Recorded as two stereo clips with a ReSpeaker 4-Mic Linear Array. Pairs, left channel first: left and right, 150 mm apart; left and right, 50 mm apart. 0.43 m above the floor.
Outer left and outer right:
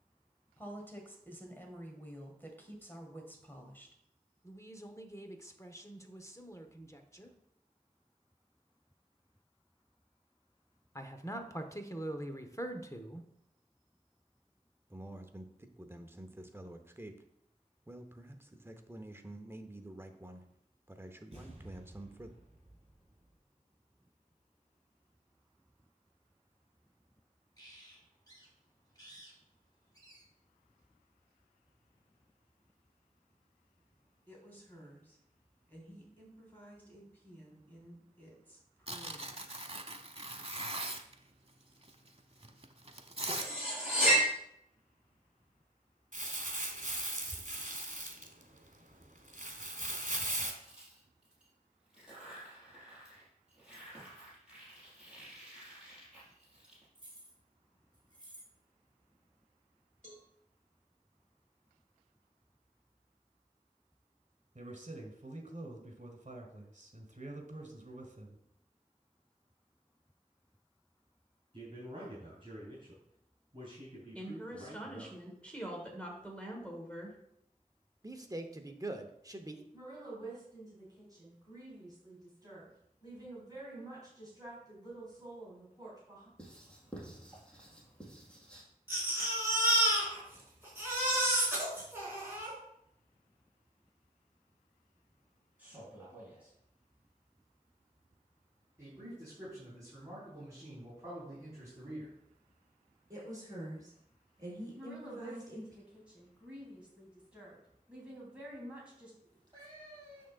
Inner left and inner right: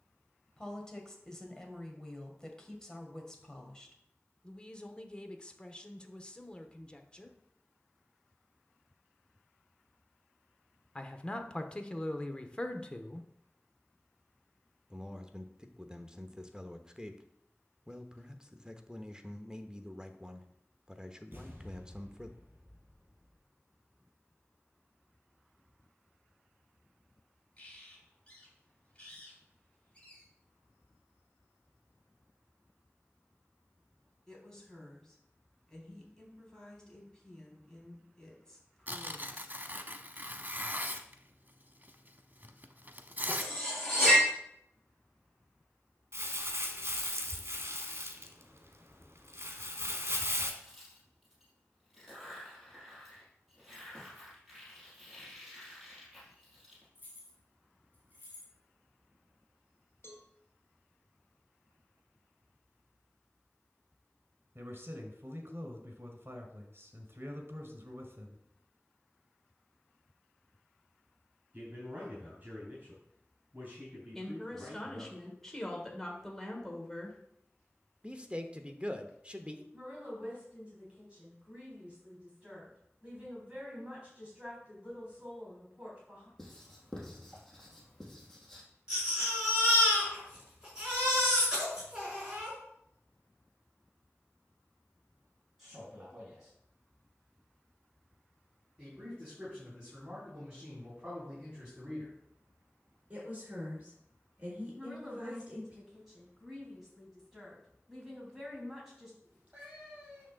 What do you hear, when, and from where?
0.6 s a woman speaking: 15° left (ahead or behind), 1.7 m
4.4 s a woman speaking: 20° left (ahead or behind), 0.8 m
10.9 s a man speaking: 20° left (ahead or behind), 0.8 m
14.9 s a man speaking: 15° right (ahead or behind), 0.7 m
21.3 s an explosion: 40° right (ahead or behind), 3.5 m
27.6 s a bird: 25° left (ahead or behind), 3 m
34.3 s a woman speaking: 10° left (ahead or behind), 3.5 m
38.9 s tearing paper: 40° right (ahead or behind), 0.8 m
43.3 s cutlery clinking: 10° right (ahead or behind), 5.5 m
46.1 s crumpling: 60° right (ahead or behind), 1.5 m
50.6 s a crack: 5° right (ahead or behind), 4 m
57.0 s keys jangling: 35° right (ahead or behind), 4 m
60.0 s a cowbell: 60° left (ahead or behind), 2.5 m
64.5 s a man speaking: 55° right (ahead or behind), 1.7 m
71.5 s a man speaking: 35° right (ahead or behind), 3.5 m
74.2 s a woman speaking: 10° left (ahead or behind), 1.7 m
78.0 s a man speaking: 25° right (ahead or behind), 0.8 m
79.7 s a woman speaking: 25° right (ahead or behind), 3.5 m
86.4 s writing: 5° left (ahead or behind), 3 m
88.9 s a baby crying: 15° right (ahead or behind), 4.5 m
95.6 s a man speaking: 10° right (ahead or behind), 3.5 m
98.8 s a man speaking: 20° right (ahead or behind), 4 m
103.1 s a woman speaking: 25° right (ahead or behind), 4.5 m
104.8 s a woman speaking: 5° right (ahead or behind), 3.5 m
109.2 s a cat meowing: 30° right (ahead or behind), 5.5 m